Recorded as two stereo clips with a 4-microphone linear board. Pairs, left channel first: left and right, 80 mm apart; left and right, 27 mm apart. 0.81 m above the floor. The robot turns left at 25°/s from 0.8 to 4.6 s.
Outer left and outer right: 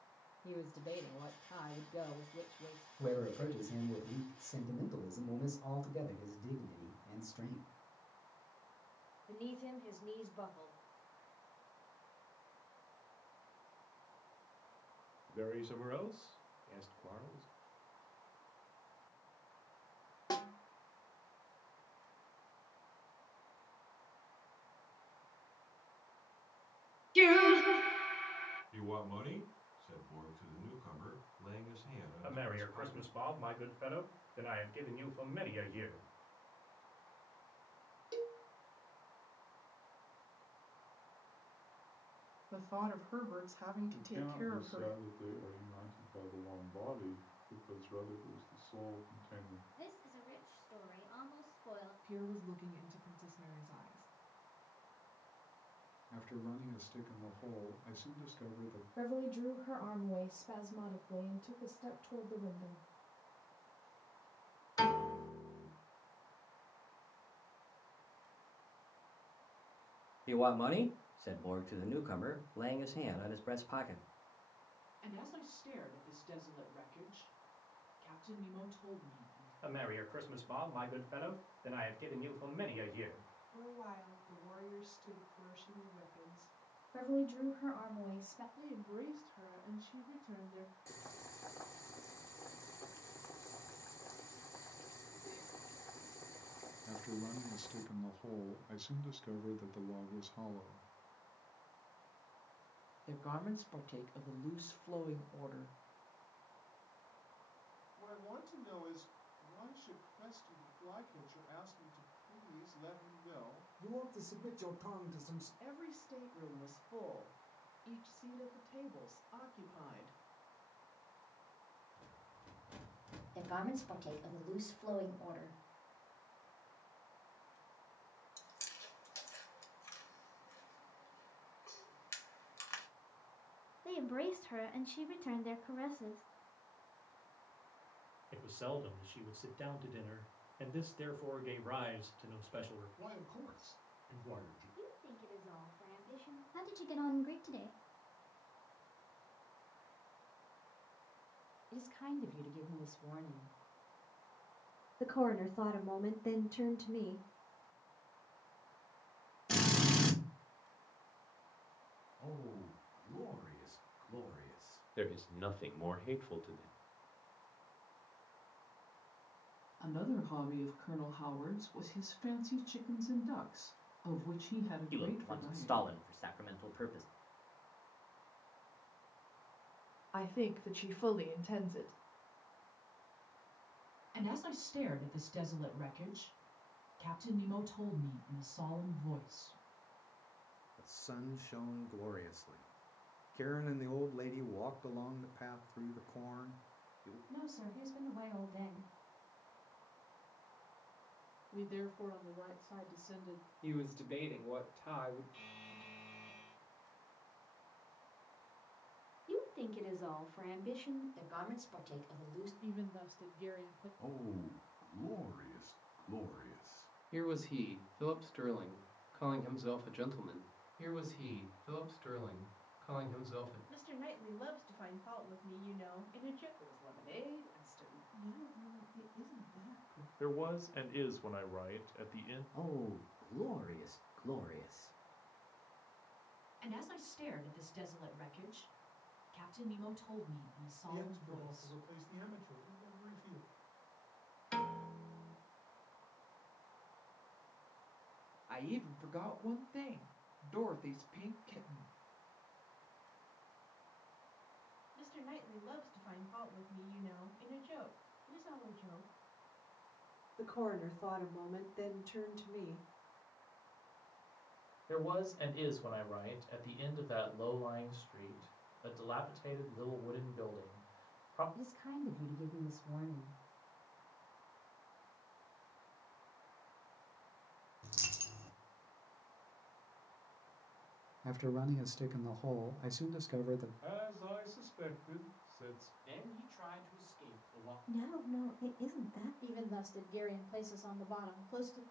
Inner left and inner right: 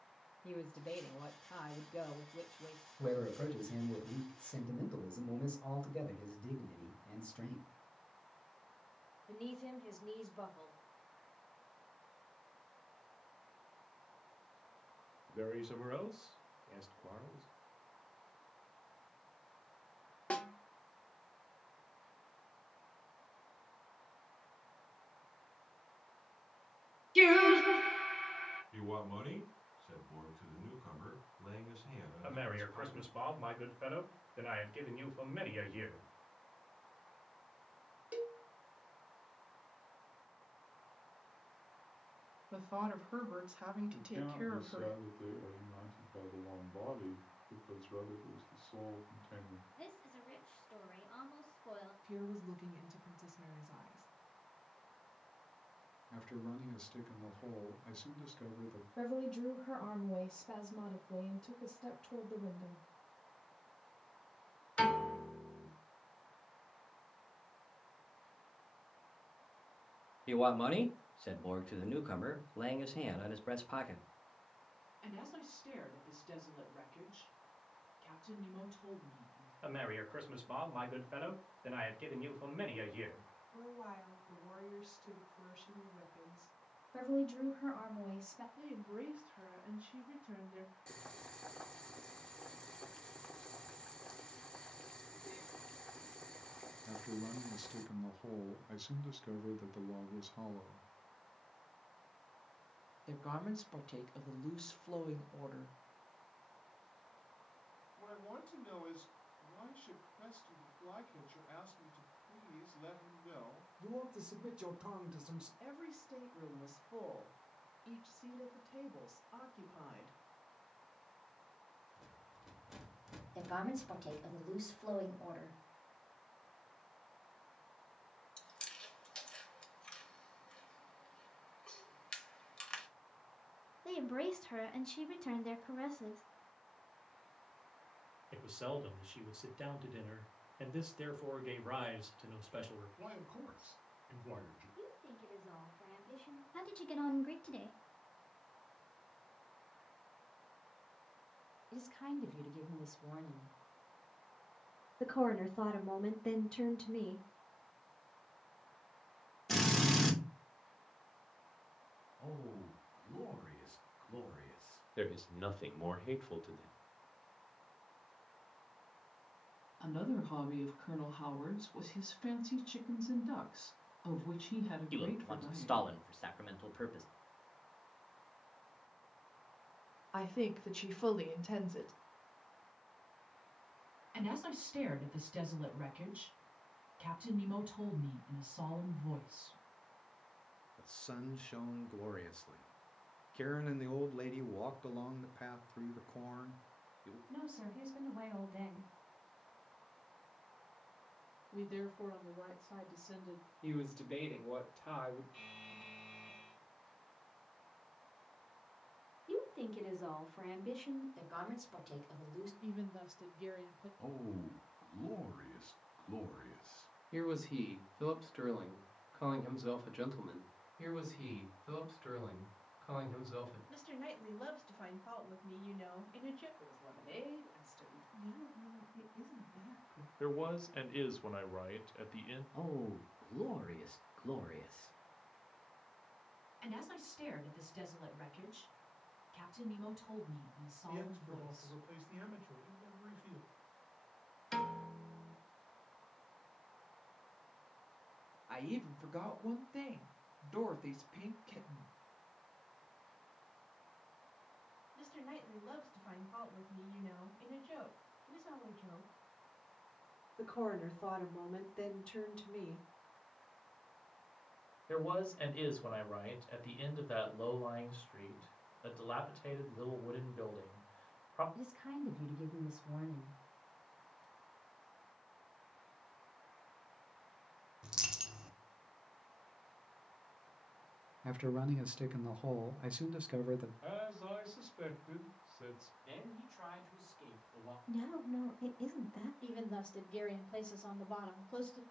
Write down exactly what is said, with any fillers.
He was debating what tie would go with which waist. Whoever approaches him with weak sentimentalism will miss altogether his dignity and strength. Beneath him, his knees buckled. Bury somewhere else? Asked Quarles. You want money? Said Borg to the newcomer, laying his hand on a merrier Christmas, Bob, my good fellow, than I have given you for many a year. The thought of Herbert's having to take care of her. It can't be said that they are united by the one body, because Rutherford's the soul containing. This is a rich story, almost spoiled. Pierre was looking into Princess Mary's eyes. After running a stick in the hole, I soon discovered that Beverly drew her arm away spasmodically and took a step toward the window. You want money? Said Borg to the newcomer, laying his hand on his breast pocket. And as I stared at this desolate wreckage, Captain Nemo told me. A merrier Christmas, Bob, my good fellow, than I have given you for many a year. For a while, the warriors stood flourishing their weapons. Beverly drew her arm away. Spa- they embraced her, and she returned their... After running a stick in the hole, I soon discovered that the log was hollow. Their garments partake of the loose, flowing order. What I want to know is, why should Cresty the flycatcher ask me to please let him go? You want to submit your tongue to some... Every stateroom was full. Each seat at the tables occupied. Their garments partake of the loose, flowing order. They embraced her, and she returned their caresses. It was seldom that she would sit down to dinner, and this therefore gave rise to no special reply. Why, of course, inquired Jim. You think it is all for ambition? How did you get on in Greek today? It is kind of you to give me this warning. The coroner thought a moment, then turned to me. Oh, glorious, glorious. There is nothing more hateful to them. Another hobby of Colonel Howard's was his fancy chickens and ducks, of which he had a he great variety. He looked Stalin for sacramental purpose. I think that she fully intends it. And as I stared at this desolate wreckage, Captain Nemo told me in a solemn voice. The sun shone gloriously. Karen and the old lady walked along the path through the corn. It... No, sir, he's been away all day. We therefore on the right side descended. He was debating what tie would... You think it is all for ambition? Their garments partake of the loose... Even thus did Gary and Put... Oh, glorious, glorious. Here was he, Philip Sterling, calling himself a gentleman. Here was he, Philip Sterling, calling himself a... Mister Knightley loves to find fault with me, you know. In a jet there was lemonade and stone. No, no, it isn't that pretty. There was and is when I write at the inn. Oh, glorious, glorious. And as I stared at this desolate wreckage, Captain Nemo told me in a solemn voice. The expert also replaced the amateur in every field. I even forgot one thing. Dorothy's pink kitten. Mister Knightley loves to find fault with me, you know, in a joke. It is all a joke. The coroner thought a moment, then turned to me. There was and is when I write, at the end of that low-lying street, a dilapidated little wooden building. Pro- it is kind of you to give me this warning. After running a stick in the hole, I soon discovered that... As I suspected, said... Then he tried to escape the wall. No, no, it isn't that. Even thus did Gary place us on the bottom, close to...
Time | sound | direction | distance
0.4 | a man speaking | 120° left | 0.5 m
3.0 | a man speaking | 160° left | 1.6 m
9.3 | a woman speaking | 15° left (ahead or behind) | 1.2 m
15.3 | a man speaking | 10° right (ahead or behind) | 0.5 m
20.3 | a snare drum | 60° left (ahead or behind) | 0.7 m
27.1 | singing | centre (ahead or behind) | 0.9 m
28.7 | a man speaking | 5° left (ahead or behind) | 2.5 m
32.2 | a man speaking | 30° right (ahead or behind) | 1.3 m
38.1 | a cowbell | 70° right (ahead or behind) | 0.5 m
42.5 | a woman speaking | 40° right (ahead or behind) | 0.8 m
43.9 | a man speaking | 20° left (ahead or behind) | 1.7 m
49.8 | a woman speaking | 35° left (ahead or behind) | 0.8 m
52.0 | a woman speaking | 20° right (ahead or behind) | 0.9 m
56.1 | a man speaking | 25° left (ahead or behind) | 0.9 m
59.0 | a woman speaking | 20° left (ahead or behind) | 1.1 m
64.8 | a piano | 50° left (ahead or behind) | 2.0 m
70.3 | a man speaking | 35° left (ahead or behind) | 0.7 m
75.0 | a woman speaking | 10° left (ahead or behind) | 1.7 m
79.6 | a man speaking | 45° right (ahead or behind) | 1.3 m
83.5 | a woman speaking | 5° left (ahead or behind) | 2.5 m
86.9 | a woman speaking | 25° left (ahead or behind) | 1.5 m
88.6 | a woman speaking | 55° right (ahead or behind) | 0.8 m
90.9 | boiling | 35° left (ahead or behind) | 0.7 m
96.8 | a man speaking | 5° right (ahead or behind) | 0.5 m
103.1 | a woman speaking | 25° left (ahead or behind) | 0.6 m
108.0 | a man speaking | 55° left (ahead or behind) | 1.8 m
113.8 | a man speaking | 35° right (ahead or behind) | 1.1 m
115.6 | a woman speaking | 10° left (ahead or behind) | 1.6 m
122.0 | a rattle | 15° right (ahead or behind) | 0.9 m
123.3 | a woman speaking | centre (ahead or behind) | 2 m
128.4 | chewing | 35° left (ahead or behind) | 0.8 m
133.8 | a woman speaking | 20° left (ahead or behind) | 0.5 m
138.3 | a man speaking | 20° right (ahead or behind) | 1.0 m
143.0 | a man speaking | 55° right (ahead or behind) | 1.4 m
144.8 | a woman speaking | 15° left (ahead or behind) | 1.8 m
146.5 | a woman speaking | 40° left (ahead or behind) | 0.5 m
151.7 | a woman speaking | 15° left (ahead or behind) | 0.8 m
155.0 | a woman speaking | 30° left (ahead or behind) | 0.6 m
159.5 | a drill | 5° left (ahead or behind) | 1.7 m
162.2 | a man speaking | 45° left (ahead or behind) | 1.5 m
165.0 | a man speaking | 15° left (ahead or behind) | 0.6 m
169.8 | a woman speaking | 35° left (ahead or behind) | 1.1 m
174.9 | a man speaking | 30° left (ahead or behind) | 0.8 m
180.1 | a woman speaking | 25° left (ahead or behind) | 0.8 m
184.1 | a woman speaking | 60° right (ahead or behind) | 1.8 m
190.8 | a man speaking | 35° left (ahead or behind) | 0.5 m
197.3 | a woman speaking | 45° right (ahead or behind) | 1.5 m
201.5 | a woman speaking | 15° left (ahead or behind) | 1.6 m
203.6 | a man speaking | 20° left (ahead or behind) | 1.8 m
205.3 | a buzzer | 5° left (ahead or behind) | 2.5 m
209.3 | a woman speaking | 5° left (ahead or behind) | 1.0 m
211.2 | a woman speaking | 5° right (ahead or behind) | 1.7 m
212.6 | a woman speaking | 20° right (ahead or behind) | 0.5 m
214.0 | a man speaking | 30° left (ahead or behind) | 0.7 m
217.1 | a man speaking | centre (ahead or behind) | 0.9 m
220.8 | a man speaking | centre (ahead or behind) | 2.5 m
223.7 | a woman speaking | 25° left (ahead or behind) | 1.3 m
226.6 | a woman speaking | 15° left (ahead or behind) | 1.1 m
228.1 | a woman speaking | 55° left (ahead or behind) | 1.6 m
230.2 | a man speaking | 30° left (ahead or behind) | 0.5 m
232.5 | a man speaking | 40° left (ahead or behind) | 0.6 m
236.6 | a woman speaking | 5° left (ahead or behind) | 2.5 m
240.9 | a man speaking | 70° right (ahead or behind) | 1.4 m
244.5 | a piano | 10° left (ahead or behind) | 0.7 m
248.5 | a woman speaking | 15° right (ahead or behind) | 1.0 m
254.9 | a woman speaking | 20° left (ahead or behind) | 2 m
260.4 | a woman speaking | 40° left (ahead or behind) | 1.7 m
264.9 | a man speaking | 50° left (ahead or behind) | 1.4 m
271.6 | a woman speaking | 35° right (ahead or behind) | 0.7 m
277.8 | a dropped coin | 30° right (ahead or behind) | 0.5 m
281.2 | a man speaking | 50° right (ahead or behind) | 0.5 m
283.8 | a man speaking | 35° right (ahead or behind) | 1.2 m
286.0 | a man speaking | 5° left (ahead or behind) | 2.0 m
287.9 | a woman speaking | 30° left (ahead or behind) | 0.9 m
289.4 | a woman speaking | 35° left (ahead or behind) | 1.3 m